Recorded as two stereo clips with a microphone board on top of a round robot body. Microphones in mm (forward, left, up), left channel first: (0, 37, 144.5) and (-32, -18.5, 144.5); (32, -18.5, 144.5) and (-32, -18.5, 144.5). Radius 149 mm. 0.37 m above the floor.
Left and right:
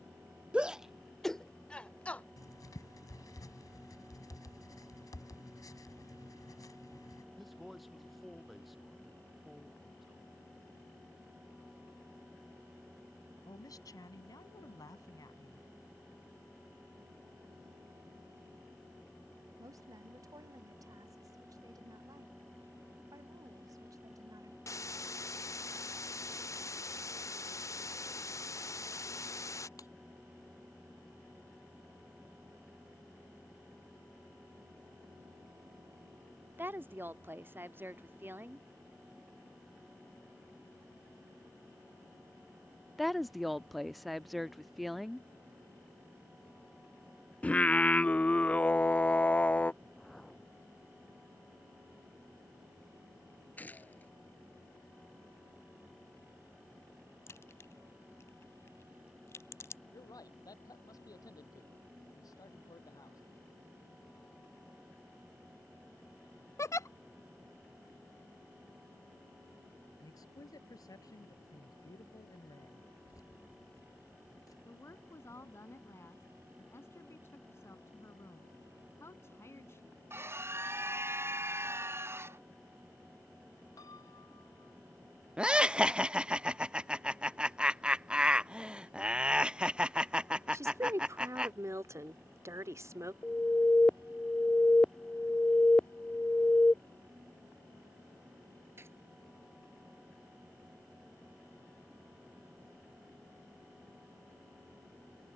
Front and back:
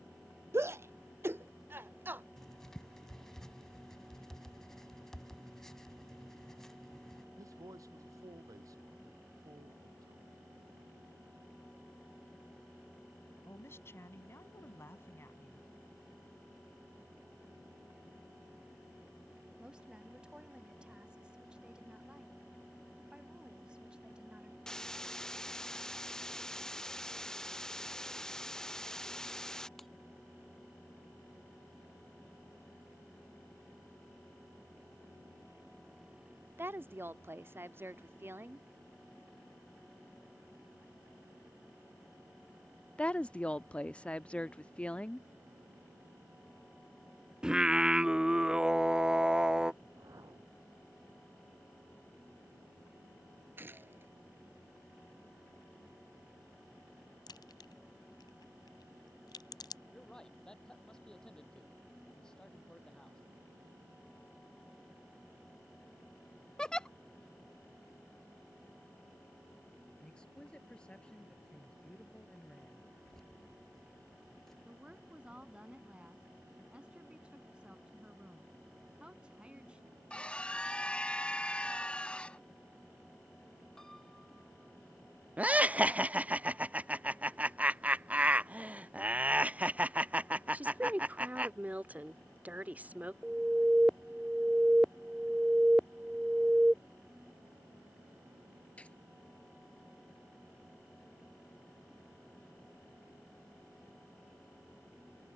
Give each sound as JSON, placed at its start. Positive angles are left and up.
{"t": 0.5, "sound": "a shout", "azimuth_deg": 175}
{"t": 2.4, "sound": "writing", "azimuth_deg": 80}
{"t": 7.4, "sound": "a man speaking", "azimuth_deg": 150}
{"t": 13.5, "sound": "a woman speaking", "azimuth_deg": 50}
{"t": 19.6, "sound": "a woman speaking", "azimuth_deg": -105}
{"t": 24.7, "sound": "a hiss", "azimuth_deg": 80}
{"t": 29.8, "sound": "a ringtone", "azimuth_deg": 85}
{"t": 36.6, "sound": "a woman speaking", "azimuth_deg": -155}
{"t": 43.0, "sound": "a woman speaking", "azimuth_deg": -30}
{"t": 47.4, "sound": "singing", "azimuth_deg": 110}
{"t": 49.8, "sound": "a whoosh", "azimuth_deg": 145}
{"t": 53.6, "sound": "a gunshot", "azimuth_deg": 125}
{"t": 57.3, "sound": "a crack", "azimuth_deg": 10}
{"t": 59.9, "sound": "a man speaking", "azimuth_deg": 80}
{"t": 66.6, "sound": "a giggle", "azimuth_deg": 75}
{"t": 70.0, "sound": "a man speaking", "azimuth_deg": 75}
{"t": 73.0, "sound": "keys jangling", "azimuth_deg": 85}
{"t": 74.7, "sound": "a woman speaking", "azimuth_deg": 105}
{"t": 80.1, "sound": "a scream", "azimuth_deg": -75}
{"t": 83.8, "sound": "a piano", "azimuth_deg": 80}
{"t": 85.4, "sound": "laughter", "azimuth_deg": -170}
{"t": 90.5, "sound": "a woman speaking", "azimuth_deg": -125}
{"t": 93.2, "sound": "an alarm", "azimuth_deg": 115}
{"t": 98.8, "sound": "a gunshot", "azimuth_deg": -70}